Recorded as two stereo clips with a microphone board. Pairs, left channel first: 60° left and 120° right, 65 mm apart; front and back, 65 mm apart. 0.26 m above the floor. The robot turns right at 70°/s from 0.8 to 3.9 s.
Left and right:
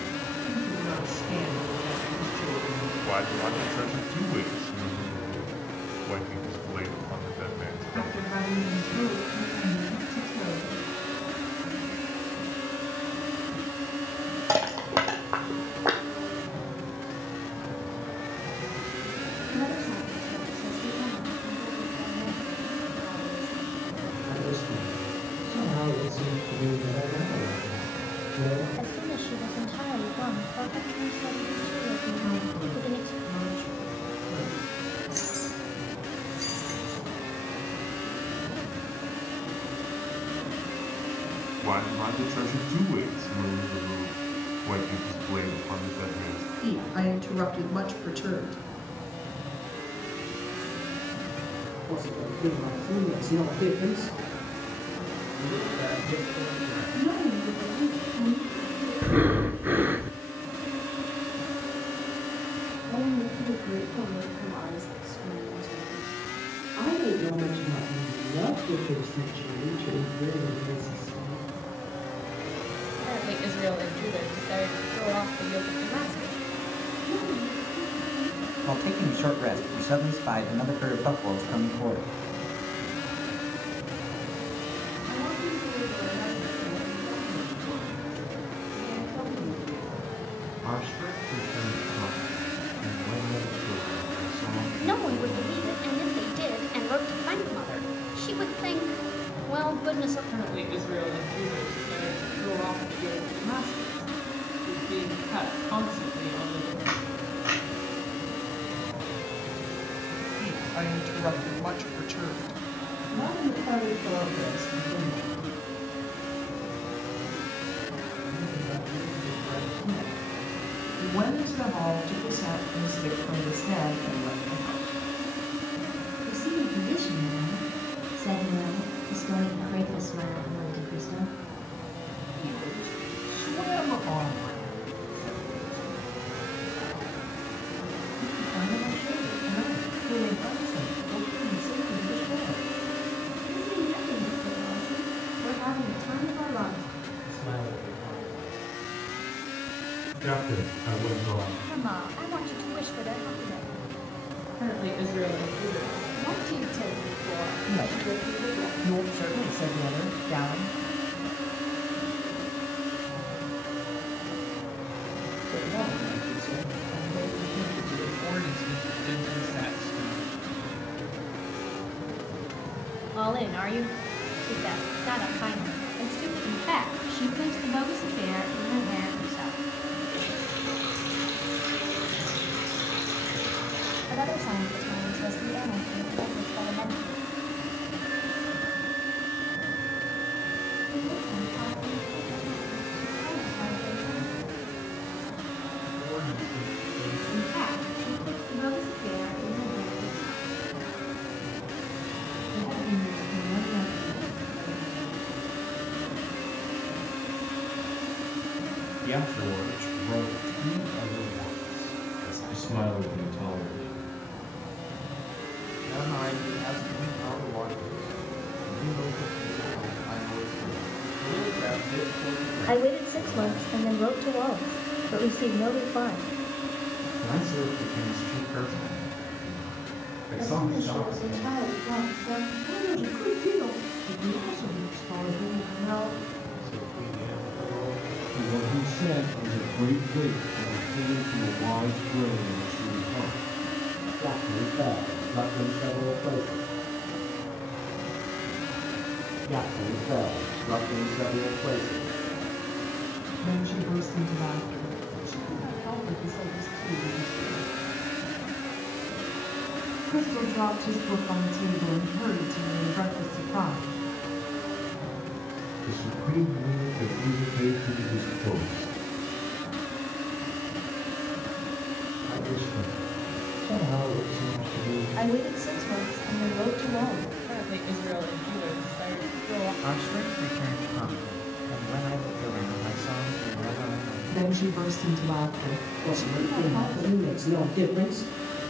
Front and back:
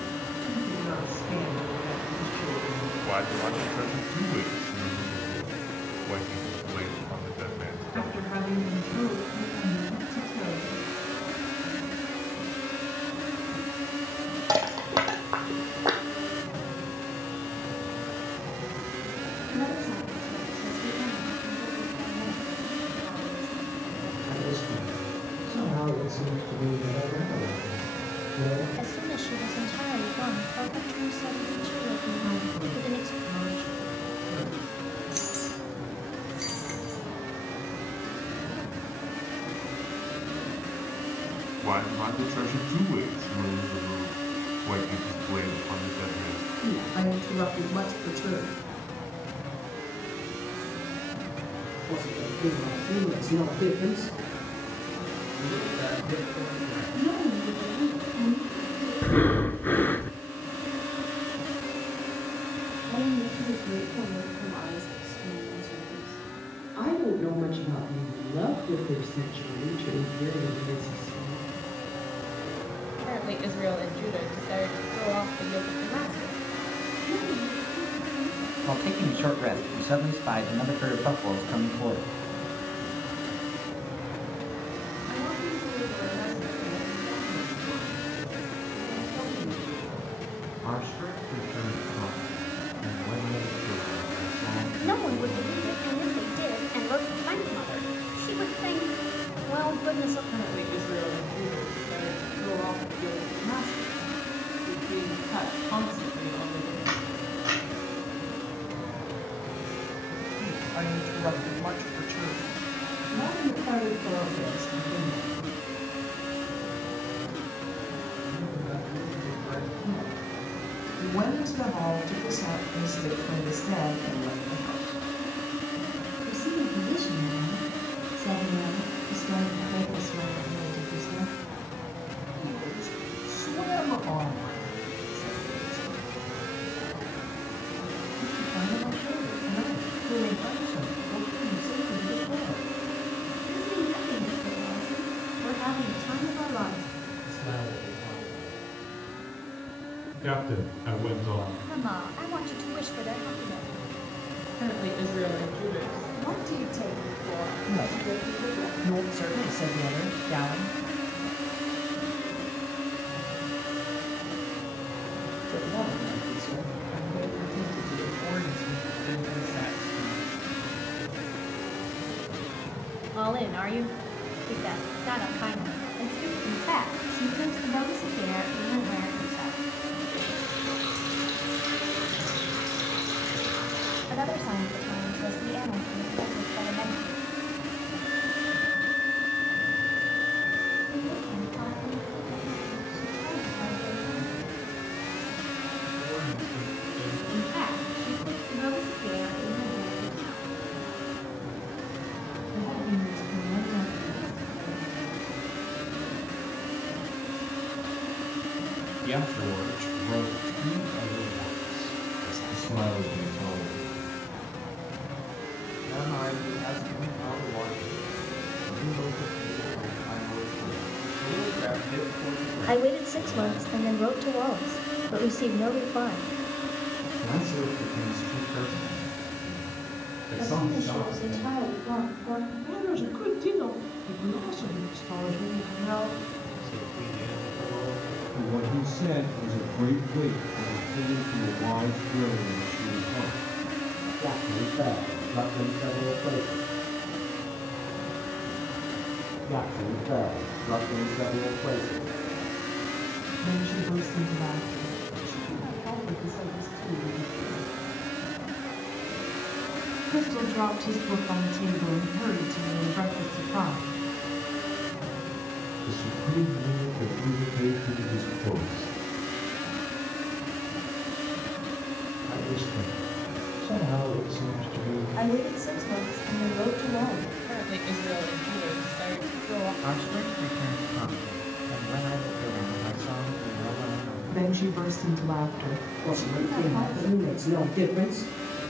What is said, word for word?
People cannot stand to look after these children. Why do not you try to do it? She retorted, wiping his blade upon the dead man's belt. After having been told, I know what to tell you. Let your research has begun, conducted by Nathan, the father said. I listened. Somehow it seems to me that I know a lot now. Joe? As soon as she was entirely gone, Helga turned suddenly toward me with an explosion of laughter. Why do not the treasure do it? Murmured Leroux, wiping his blade upon the dead man's feet. I interrupted, much perturbed. Forse prima fine signora che pensa? Look that Bitcoin graph. No one would believe it, and yet it did. Ellen lifted a grateful look from eyes that swam in tears. I don't know much about love the fifteenth century to infer the basis of. Apparently Israel and Judah decided to throw off the yoke of Damascus. While taking a short rest, we suddenly spied another herd of buffaloes coming toward us. I often feel that I haven't told that much more, he said. May I trouble you, Pietro? Our strength returned promptly, and when I looked around, I saw... No one would believe it, and if they did, and wrote to thank Mother, she would think, well, goodness... Apparently Israel and Judah decided to throw off the yoke of Damascus, with being kept constantly on the defense. Speak, I interrupted, much perturbed. Not in the crowded thoroughfares to begin with. I don't think I told you before I came out. You went into the hall, took his hat and his stick from the stand, and left the house. You seem in position, Madame, said Morel, bestowing a playful smile on Lady Gisela. Eels swim on land, said Lady Gisela. You can climb on my shoulder, and I will remain unsummoned, go home safely to the shore. This means nothing, Miss de Walsey. We're having the time of our lives. He smiled at me fondly. Captain, I went on. Mamma, I want you to wish for their happiness. Apparently Israel and Judah decided. What do you take me for? No. To repeat a threat? No, certainly, said the other, bowing. Sit long, madam, good sir. I will wait for him to do it. For an instant, Denton sat stunned. All in, are you? She said, not unkindly, and stooped. In fact, she placed the bogus affair in her hair herself. Another sign of the times was the anarchy encouraged by the menfolk. They worked on the plot in clever hands to tragify their genesis. For an instant, then... In fact, she placed the bogus affair in her hair herself. The headbangers came running out of the nest at Lady Walsey. He afterwards wrote three other works. As he smiled at me tolerantly. Now mind you ask him how the water is. And he knows it's you, and I know it's him. The little crab dipped toward the ground. I waited six months and then wrote to Wallace, but received no reply. Can I serve the king's tea present? asked he. As soon as she was entirely gone, well, there's a good deal. You could also be exposed when you come out, said Queen Anne with a low. But what he said was a great weight when it came from a wise brain and a true heart. Jackson fell and struck in several places. Jackson fell and struck in several places. Then she burst into laughter. She could not help it, the sight was too ridiculous. Crystal dropped his book on the table and hurried to me in breathless surprise. The supreme moment of evocation is close. I was thinking. Somehow it seems to me... I waited six months and then wrote to Wallace. Apparently Israel and Judah decided to throw off... Our strength returned promptly, and when I looked around, I saw that we were alone on... Then she burst into laughter. Well, she could not help it. It makes no difference.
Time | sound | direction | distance
0.5 | a woman speaking | 65° right | 1.8 m
3.0 | a man speaking | 130° left | 1.2 m
7.9 | a woman speaking | 40° left | 3.5 m
14.5 | crushing | 165° right | 1.8 m
19.5 | a woman speaking | 135° right | 5 m
24.2 | a man speaking | 155° right | 4.5 m
28.8 | a woman speaking | 100° left | 1.0 m
32.2 | a woman speaking | 115° left | 2.5 m
35.1 | keys jangling | 100° right | 3.5 m
41.6 | a man speaking | 145° right | 1.8 m
46.6 | a woman speaking | 25° right | 3 m
51.9 | a man speaking | 150° right | 6 m
55.4 | a man speaking | 135° right | 5.5 m
57.0 | a woman speaking | 150° right | 3.5 m
59.0 | breathing | 60° right | 0.6 m
62.9 | a woman speaking | 130° right | 5.5 m
66.8 | a woman speaking | 70° right | 4 m
73.1 | a woman speaking | 35° right | 0.9 m
77.0 | a woman speaking | 145° right | 7 m
78.7 | a man speaking | 135° right | 1.3 m
85.1 | a woman speaking | 155° right | 7.5 m
90.6 | a man speaking | 50° right | 3 m
94.8 | a woman speaking | 10° right | 1.1 m
100.3 | a woman speaking | 40° right | 3 m
106.8 | a camera shutter | 165° right | 5.5 m
110.4 | a woman speaking | 160° left | 1.2 m
113.1 | a woman speaking | 115° right | 5.5 m
118.2 | a man speaking | 95° right | 5.5 m
119.8 | a woman speaking | 5° right | 2.5 m
126.3 | a woman speaking | 165° right | 3.5 m
132.4 | a woman speaking | 5° left | 1.8 m
138.2 | a man speaking | 40° left | 1.3 m
143.5 | a woman speaking | 90° right | 2.5 m
147.2 | a man speaking | 5° right | 5 m
150.2 | a man speaking | 110° left | 3 m
151.7 | a woman speaking | 135° right | 0.9 m
154.6 | a woman speaking | 70° right | 3.5 m
156.2 | a woman speaking | 20° right | 2.5 m
157.7 | a woman speaking | 5° right | 1.1 m
159.1 | a man speaking | 75° left | 1.5 m
165.5 | a man speaking | 10° right | 4.5 m
168.2 | a man speaking | 15° right | 1.7 m
173.2 | a woman speaking | 150° left | 1.2 m
176.4 | a woman speaking | 35° right | 1.8 m
180.1 | a running tap | 155° right | 5 m
184.1 | a woman speaking | 125° right | 1.3 m
186.2 | a pop | 150° right | 3.5 m
188.0 | a flute | 100° right | 5.5 m
190.9 | a woman speaking | 5° right | 2.5 m
196.0 | a man speaking | 110° right | 7.5 m
197.3 | a woman speaking | 115° left | 2.5 m
202.5 | a woman speaking | 10° left | 2.5 m
209.1 | a man speaking | 75° left | 1.5 m
212.5 | a man speaking | 20° right | 5 m
215.9 | a man speaking | 20° right | 2 m
221.2 | a man speaking | 120° right | 2 m
222.7 | a woman speaking | 75° left | 0.9 m
227.2 | a man speaking | 40° right | 3 m
230.4 | a woman speaking | 165° right | 5.5 m
232.5 | a man speaking | 85° right | 2.5 m
238.3 | a man speaking | 140° right | 6.5 m
244.2 | a man speaking | 140° right | 3 m
249.5 | a man speaking | 40° right | 2 m
253.4 | a woman speaking | 35° left | 2 m
260.1 | a woman speaking | 100° left | 2.5 m
265.9 | a man speaking | 170° right | 5 m
272.2 | a man speaking | 115° right | 1.5 m
275.2 | a woman speaking | 20° right | 1.8 m
277.5 | a woman speaking | 105° right | 1.1 m
279.8 | a man speaking | 170° left | 0.9 m
284.3 | a woman speaking | 140° right | 1.6 m
286.0 | a man speaking | 140° right | 4.5 m